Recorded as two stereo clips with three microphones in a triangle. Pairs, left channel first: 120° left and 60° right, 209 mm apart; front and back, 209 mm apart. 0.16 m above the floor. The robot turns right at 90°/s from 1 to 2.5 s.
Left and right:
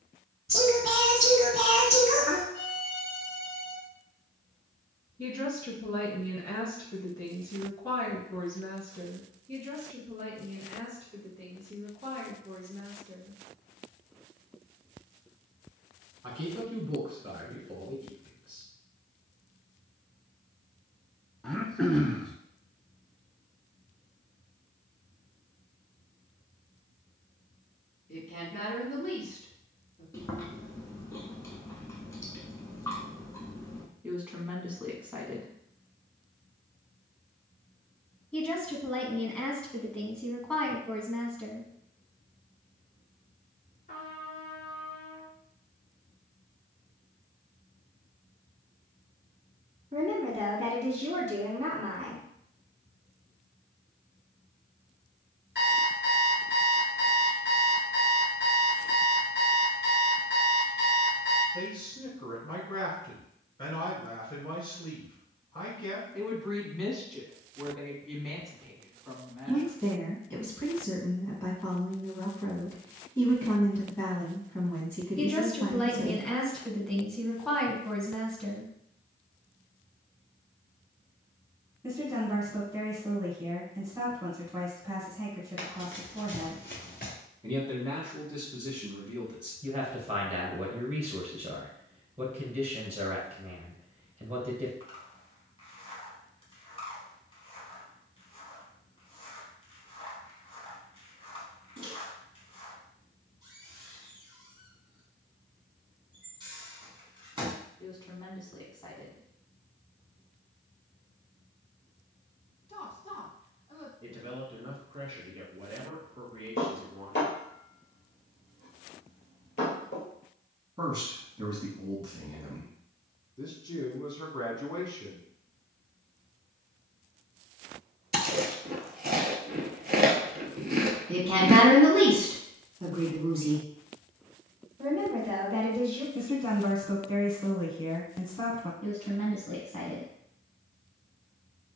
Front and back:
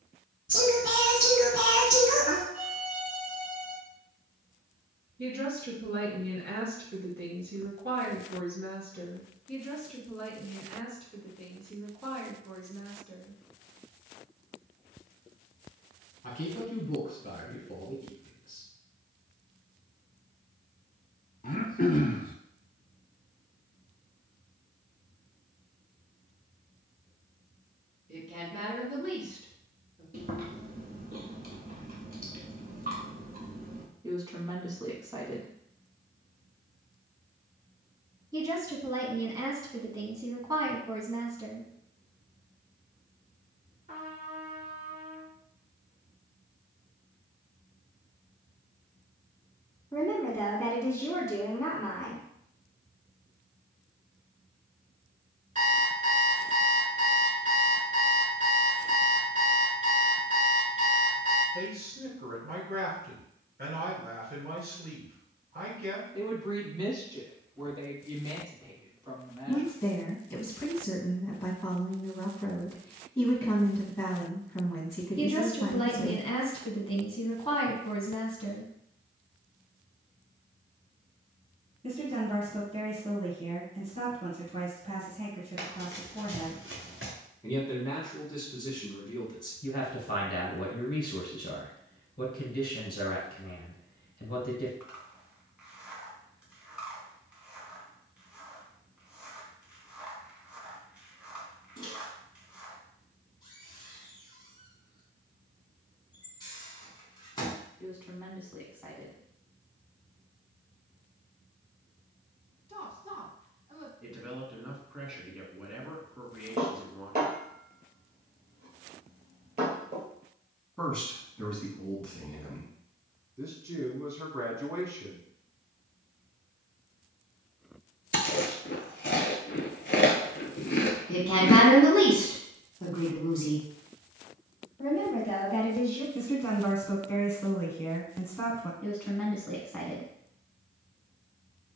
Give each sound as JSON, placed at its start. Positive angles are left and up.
{"t": 0.5, "sound": "singing", "azimuth_deg": -125, "distance_m": 1.8}
{"t": 2.5, "sound": "a violin", "azimuth_deg": 95, "distance_m": 0.7}
{"t": 5.2, "sound": "a woman speaking", "azimuth_deg": -170, "distance_m": 1.9}
{"t": 9.5, "sound": "a woman speaking", "azimuth_deg": -90, "distance_m": 1.6}
{"t": 16.2, "sound": "a man speaking", "azimuth_deg": -10, "distance_m": 1.6}
{"t": 21.4, "sound": "throat clearing", "azimuth_deg": 35, "distance_m": 0.5}
{"t": 28.1, "sound": "a woman speaking", "azimuth_deg": 150, "distance_m": 1.9}
{"t": 30.1, "sound": "chewing", "azimuth_deg": -170, "distance_m": 1.0}
{"t": 34.0, "sound": "a woman speaking", "azimuth_deg": -135, "distance_m": 1.1}
{"t": 38.3, "sound": "a woman speaking", "azimuth_deg": -165, "distance_m": 1.0}
{"t": 43.9, "sound": "a trumpet", "azimuth_deg": 145, "distance_m": 1.9}
{"t": 49.9, "sound": "a woman speaking", "azimuth_deg": -65, "distance_m": 1.7}
{"t": 55.5, "sound": "an alarm clock", "azimuth_deg": 135, "distance_m": 1.3}
{"t": 61.5, "sound": "a man speaking", "azimuth_deg": 180, "distance_m": 2.0}
{"t": 66.1, "sound": "a woman speaking", "azimuth_deg": -150, "distance_m": 1.4}
{"t": 69.5, "sound": "a woman speaking", "azimuth_deg": 55, "distance_m": 1.6}
{"t": 75.2, "sound": "a woman speaking", "azimuth_deg": 35, "distance_m": 1.2}
{"t": 81.8, "sound": "a woman speaking", "azimuth_deg": -135, "distance_m": 1.5}
{"t": 85.6, "sound": "running footsteps", "azimuth_deg": 140, "distance_m": 2.0}
{"t": 87.4, "sound": "a man speaking", "azimuth_deg": -30, "distance_m": 1.2}
{"t": 89.6, "sound": "a man speaking", "azimuth_deg": -15, "distance_m": 1.6}
{"t": 94.8, "sound": "a zipper", "azimuth_deg": 100, "distance_m": 1.2}
{"t": 101.8, "sound": "a microwave", "azimuth_deg": -35, "distance_m": 1.4}
{"t": 107.8, "sound": "a woman speaking", "azimuth_deg": 115, "distance_m": 1.2}
{"t": 112.7, "sound": "a woman speaking", "azimuth_deg": 150, "distance_m": 1.2}
{"t": 114.0, "sound": "a man speaking", "azimuth_deg": -95, "distance_m": 1.3}
{"t": 116.6, "sound": "dishes clattering", "azimuth_deg": 145, "distance_m": 2.0}
{"t": 120.8, "sound": "a man speaking", "azimuth_deg": -75, "distance_m": 1.3}
{"t": 123.4, "sound": "a man speaking", "azimuth_deg": 130, "distance_m": 1.1}
{"t": 128.1, "sound": "chewing", "azimuth_deg": -25, "distance_m": 0.5}
{"t": 131.1, "sound": "a woman speaking", "azimuth_deg": -40, "distance_m": 1.5}
{"t": 134.8, "sound": "a woman speaking", "azimuth_deg": -20, "distance_m": 1.8}
{"t": 136.2, "sound": "a woman speaking", "azimuth_deg": 70, "distance_m": 1.3}
{"t": 138.8, "sound": "a woman speaking", "azimuth_deg": 90, "distance_m": 1.4}